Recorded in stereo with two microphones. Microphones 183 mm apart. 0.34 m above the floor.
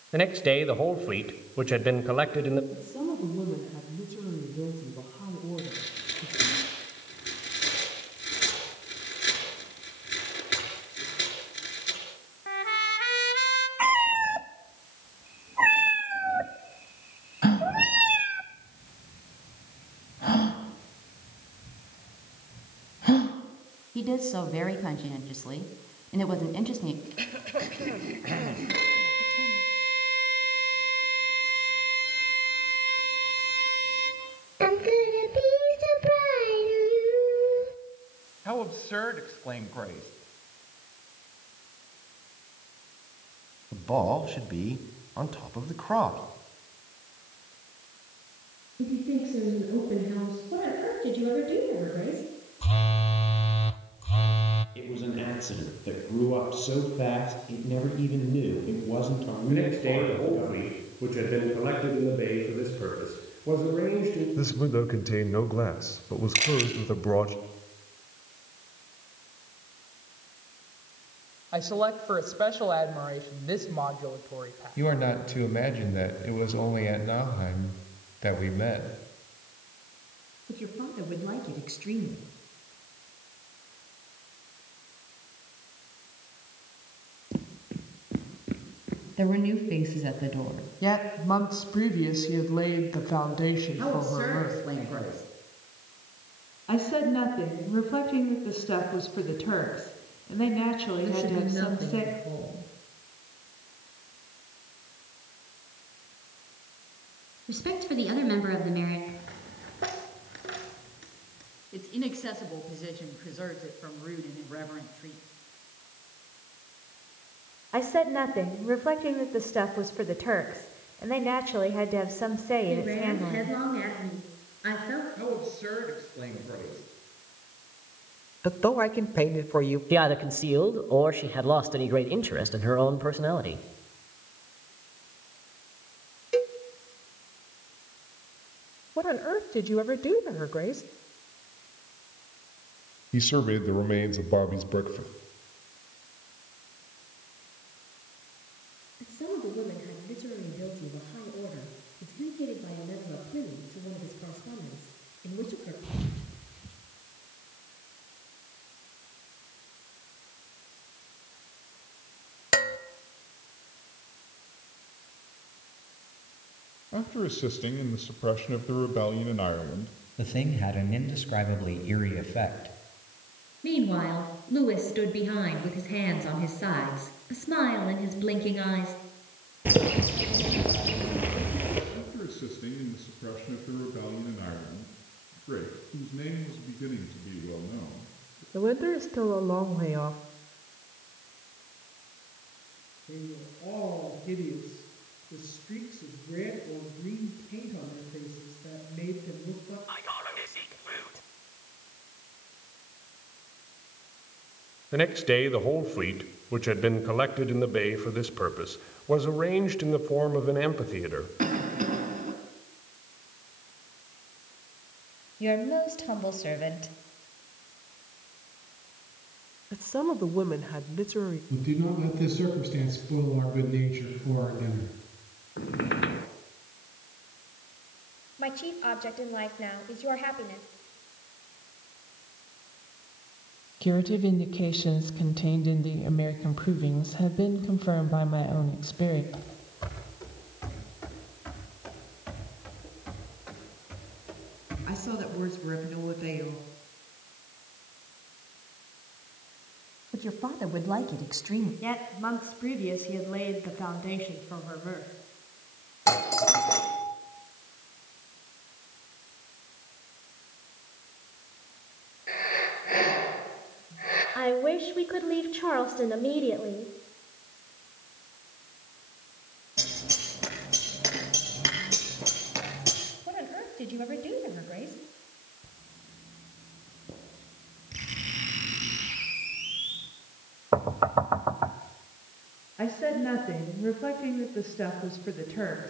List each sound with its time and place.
0.1 s a man speaking: 5° right (ahead or behind), 1.6 m
2.7 s a woman speaking: 10° right (ahead or behind), 9.5 m
5.6 s tearing paper: 80° left, 5.5 m
12.5 s a trumpet: 70° left (ahead or behind), 1.4 m
13.8 s a cat meowing: 10° right (ahead or behind), 0.8 m
17.4 s a gasp: 55° left (ahead or behind), 1.6 m
23.9 s a woman speaking: 5° left (ahead or behind), 2.5 m
27.0 s throat clearing: 50° right (ahead or behind), 1.2 m
28.7 s a violin: 65° right (ahead or behind), 2.5 m
34.6 s singing: 50° right (ahead or behind), 0.7 m
38.5 s a woman speaking: 10° left (ahead or behind), 1.8 m
43.7 s a man speaking: 5° right (ahead or behind), 2 m
48.8 s a woman speaking: 80° right, 5 m
50.5 s a woman speaking: 75° right (ahead or behind), 9.5 m
52.6 s a phone buzzing: 35° left (ahead or behind), 0.6 m
54.8 s a man speaking: 35° left (ahead or behind), 8 m
59.5 s a man speaking: 15° right (ahead or behind), 8 m
64.4 s a man speaking: 15° left (ahead or behind), 1.5 m
66.3 s a camera shutter: 40° right (ahead or behind), 3 m
71.5 s a woman speaking: 20° right (ahead or behind), 1.6 m
74.8 s a man speaking: 50° left (ahead or behind), 2 m
80.5 s a woman speaking: 55° right (ahead or behind), 3.5 m
87.3 s footsteps: 45° right (ahead or behind), 1.2 m; by 89.0 s 65° right (ahead or behind), 2 m
89.2 s a woman speaking: 45° right (ahead or behind), 3 m
90.8 s a woman speaking: 20° left (ahead or behind), 3 m
93.8 s a woman speaking: 20° right (ahead or behind), 5 m
96.7 s a woman speaking: 30° left (ahead or behind), 4.5 m
101.0 s a woman speaking: 65° right (ahead or behind), 3.5 m
107.5 s a woman speaking: 75° right (ahead or behind), 3.5 m
109.1 s a dropped coin: 85° right, 4 m
111.7 s a woman speaking: centre (ahead or behind), 3.5 m
117.7 s a woman speaking: 10° right (ahead or behind), 1.6 m
122.7 s a woman speaking: 65° right (ahead or behind), 6 m
125.2 s a woman speaking: 65° right (ahead or behind), 6 m
128.4 s a man speaking: 10° left (ahead or behind), 0.9 m
129.9 s a man speaking: 10° right (ahead or behind), 1.1 m
136.3 s a cowbell: 5° right (ahead or behind), 0.7 m
139.0 s a woman speaking: 20° left (ahead or behind), 0.9 m
143.1 s a man speaking: 45° left (ahead or behind), 1.3 m
149.0 s a woman speaking: 70° left (ahead or behind), 6 m
155.8 s a thud: centre (ahead or behind), 3 m
162.5 s dishes clattering: 50° left (ahead or behind), 0.7 m
166.9 s a man speaking: 35° left (ahead or behind), 1.1 m
170.2 s a man speaking: 45° left (ahead or behind), 2.5 m
173.6 s a woman speaking: 60° left (ahead or behind), 5 m
179.7 s a bird: 10° right (ahead or behind), 3 m
181.9 s a man speaking: 70° left (ahead or behind), 3.5 m
188.5 s a woman speaking: 15° right (ahead or behind), 1.2 m
193.1 s a woman speaking: 50° left (ahead or behind), 7 m
199.9 s whispering: 15° left (ahead or behind), 1.1 m
204.9 s a man speaking: centre (ahead or behind), 1.5 m
211.4 s a cough: 45° right (ahead or behind), 3 m
215.4 s a woman speaking: 45° left (ahead or behind), 2 m
219.7 s a woman speaking: 10° right (ahead or behind), 0.9 m
221.5 s a man speaking: 65° right (ahead or behind), 3.5 m
225.6 s a squeak: 85° left, 1.0 m
228.4 s a woman speaking: 45° left (ahead or behind), 1.9 m
233.8 s a woman speaking: 25° left (ahead or behind), 1.3 m
239.3 s running footsteps: 25° left (ahead or behind), 6.5 m; by 244.8 s 10° right (ahead or behind), 10.5 m
244.9 s a woman speaking: 60° right (ahead or behind), 3.5 m
250.1 s a woman speaking: 20° right (ahead or behind), 1.9 m
251.8 s a woman speaking: 10° left (ahead or behind), 3.5 m
256.1 s a doorbell: 15° left (ahead or behind), 1.7 m
262.3 s breathing: 45° left (ahead or behind), 3.5 m
264.4 s a woman speaking: 5° left (ahead or behind), 1.5 m
269.8 s scissors: 15° right (ahead or behind), 6 m
273.3 s a woman speaking: 45° right (ahead or behind), 2.5 m
275.6 s writing: 40° right (ahead or behind), 4 m
280.7 s knocking: 25° right (ahead or behind), 0.8 m
282.8 s a woman speaking: 10° left (ahead or behind), 7 m